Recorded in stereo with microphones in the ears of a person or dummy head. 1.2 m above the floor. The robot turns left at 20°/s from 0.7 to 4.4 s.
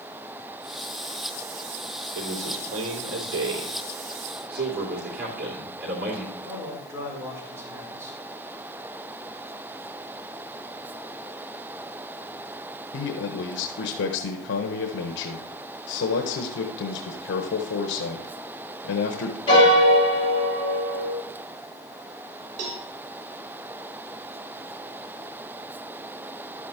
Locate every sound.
2.1 s a man speaking: 70° right, 3 m; by 6.3 s 115° right, 3 m
6.4 s a man speaking: 15° right (ahead or behind), 4 m
12.9 s a man speaking: 60° left (ahead or behind), 1.0 m
19.5 s a piano: 30° left (ahead or behind), 3.5 m
22.6 s a cowbell: 45° right (ahead or behind), 3.5 m